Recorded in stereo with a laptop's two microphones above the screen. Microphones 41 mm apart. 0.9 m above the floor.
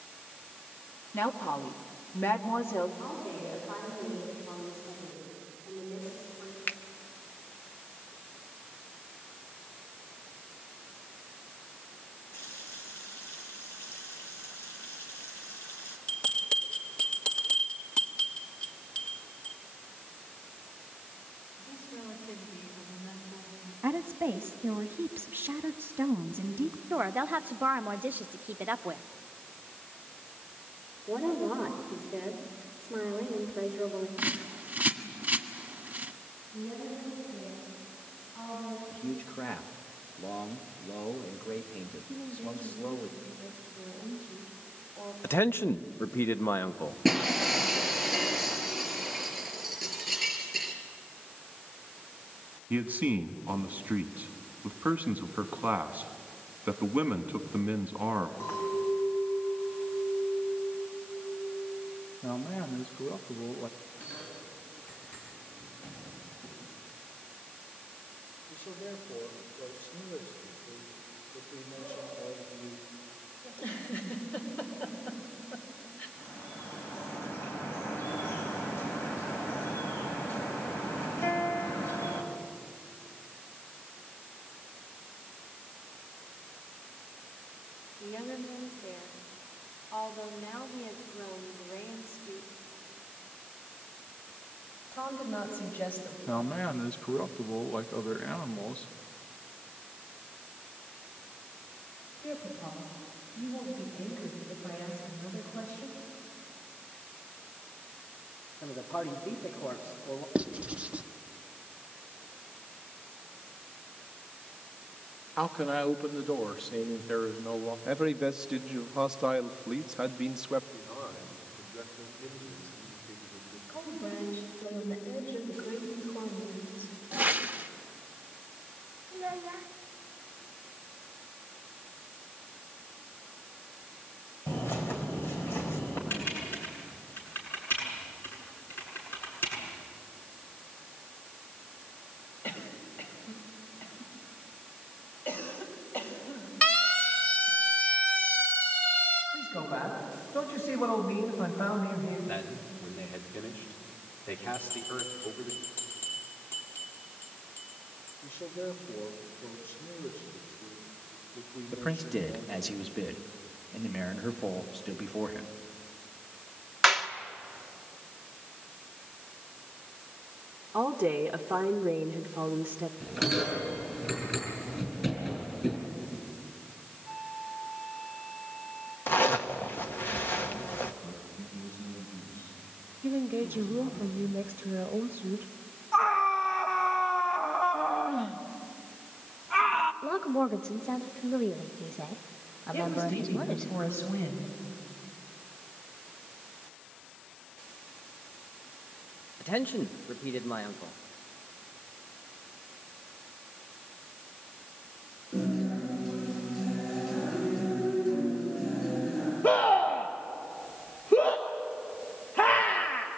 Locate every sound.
1.1 s a woman speaking: 70° left (ahead or behind), 1.5 m
3.0 s a woman speaking: 65° left (ahead or behind), 6.5 m
6.7 s a finger snap: 50° left (ahead or behind), 0.7 m
12.3 s a running tap: 90° left, 4 m
16.1 s a bell: 30° left (ahead or behind), 1.9 m
21.6 s a woman speaking: 55° left (ahead or behind), 3 m
23.8 s a woman speaking: 60° right (ahead or behind), 1.0 m
26.9 s a woman speaking: 50° right (ahead or behind), 0.6 m
31.1 s a woman speaking: 15° right (ahead or behind), 2 m
34.2 s a bird: 40° right (ahead or behind), 1.6 m
36.5 s a woman speaking: 75° left (ahead or behind), 9.5 m
38.9 s a man speaking: 35° left (ahead or behind), 1.0 m
42.1 s a woman speaking: 25° left (ahead or behind), 1.7 m
45.2 s a man speaking: 65° left (ahead or behind), 0.6 m
47.0 s breaking glass: 5° left (ahead or behind), 4.5 m
52.7 s a man speaking: 40° right (ahead or behind), 1.4 m
58.4 s a clink: 80° left, 5 m
62.2 s a man speaking: 35° left (ahead or behind), 0.7 m
63.8 s a bell: 45° left (ahead or behind), 5.5 m
68.5 s a man speaking: 45° left (ahead or behind), 2.0 m
71.8 s a man speaking: 70° left (ahead or behind), 9 m
73.4 s a giggle: 45° left (ahead or behind), 3.5 m
76.2 s dripping: 85° left, 4 m
81.2 s a guitar: 80° left, 2.5 m
88.0 s a woman speaking: 70° left (ahead or behind), 2 m
94.9 s a woman speaking: 50° left (ahead or behind), 5 m
96.3 s a man speaking: 25° left (ahead or behind), 0.9 m
102.2 s a woman speaking: 65° left (ahead or behind), 3.5 m
108.6 s a man speaking: 75° left (ahead or behind), 1.8 m
110.3 s writing: 30° right (ahead or behind), 0.6 m
115.4 s a man speaking: 10° left (ahead or behind), 1.4 m
117.8 s a man speaking: 15° right (ahead or behind), 0.8 m
120.7 s a man speaking: 40° left (ahead or behind), 3.5 m
123.7 s a woman speaking: 55° left (ahead or behind), 5 m
127.1 s a whoosh: 40° right (ahead or behind), 0.9 m
129.1 s a child speaking: 60° right (ahead or behind), 0.9 m
134.5 s a bird: 80° left, 5 m
136.1 s typing on a keyboard: 65° left (ahead or behind), 7 m
142.4 s a cough: 50° left (ahead or behind), 4 m
146.6 s a siren: 35° left (ahead or behind), 3.5 m; by 149.2 s 50° left (ahead or behind), 5 m
149.3 s a man speaking: 75° left (ahead or behind), 5.5 m
152.3 s a man speaking: 50° left (ahead or behind), 2.5 m
154.5 s a bell: 70° left (ahead or behind), 3 m
158.2 s a man speaking: 60° left (ahead or behind), 2 m
161.7 s a man speaking: centre (ahead or behind), 1.0 m
166.8 s a clap: 5° right (ahead or behind), 1.9 m
170.7 s a woman speaking: 35° right (ahead or behind), 0.9 m
173.0 s a bell: 10° left (ahead or behind), 5 m
177.1 s a flute: 25° left (ahead or behind), 3.5 m
179.1 s a zipper: 55° left (ahead or behind), 1.1 m
181.0 s a man speaking: 80° left, 9.5 m
183.0 s a woman speaking: 55° right (ahead or behind), 0.8 m
185.9 s a scream: 10° left (ahead or behind), 1.1 m
190.0 s a woman speaking: 20° left (ahead or behind), 0.9 m
192.7 s a woman speaking: 75° left (ahead or behind), 4.5 m
199.4 s a man speaking: 45° left (ahead or behind), 0.8 m
205.3 s a guitar: 10° left (ahead or behind), 9.5 m
209.4 s a scream: 45° left (ahead or behind), 1.1 m